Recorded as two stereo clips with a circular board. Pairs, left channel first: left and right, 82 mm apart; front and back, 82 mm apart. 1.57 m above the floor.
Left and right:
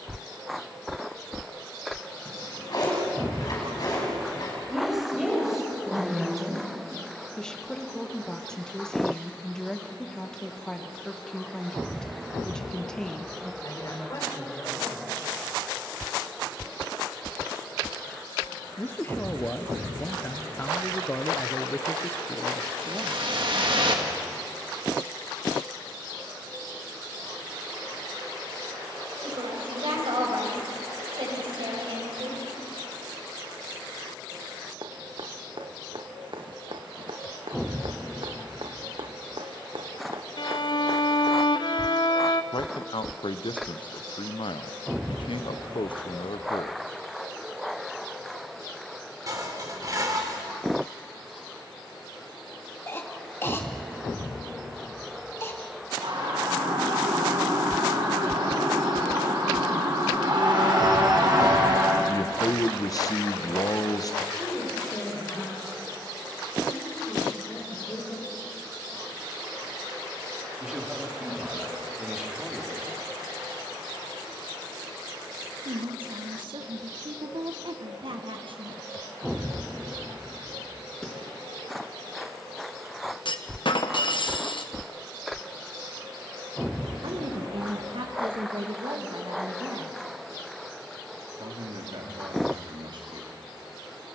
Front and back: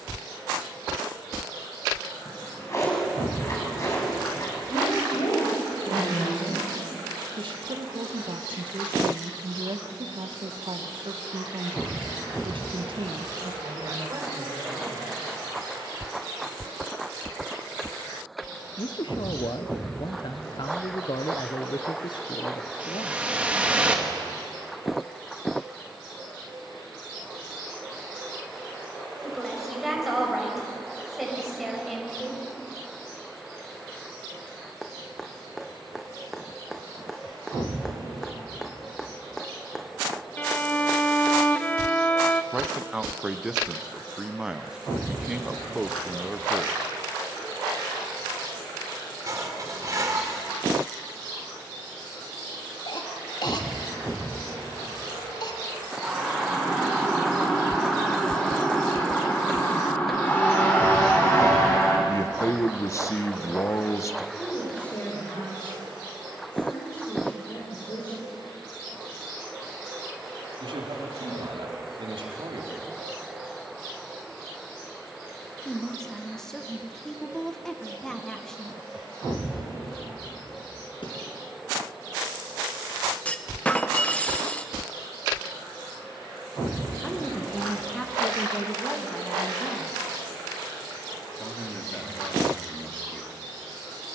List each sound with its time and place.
2.2 s a drawer: 50° left, 6.5 m
4.7 s a woman speaking: 5° right, 6.5 m
7.4 s a woman speaking: 170° left, 1.9 m
13.6 s a man speaking: 135° left, 5.5 m
18.8 s a man speaking: 25° left, 0.7 m
22.8 s a whoosh: 105° right, 2 m
29.2 s a woman speaking: 90° right, 6.5 m
34.8 s dripping: 90° right, 1.2 m
40.4 s a violin: 70° left, 0.8 m
42.5 s a man speaking: 100° left, 0.7 m
49.3 s dishes clattering: 135° right, 3 m
52.9 s a cough: 30° left, 2.5 m
56.0 s a siren: 100° right, 5.5 m; by 62.0 s 50° right, 5.5 m
62.1 s a man speaking: 50° left, 0.9 m
64.3 s a woman speaking: 30° left, 5.5 m
70.6 s a man speaking: 170° right, 3.5 m
75.7 s a woman speaking: 85° right, 1.3 m
81.0 s a thud: 10° left, 5.5 m
83.2 s a clunk: 75° left, 0.9 m
87.0 s a woman speaking: 80° right, 2 m
91.4 s a man speaking: 70° right, 3.5 m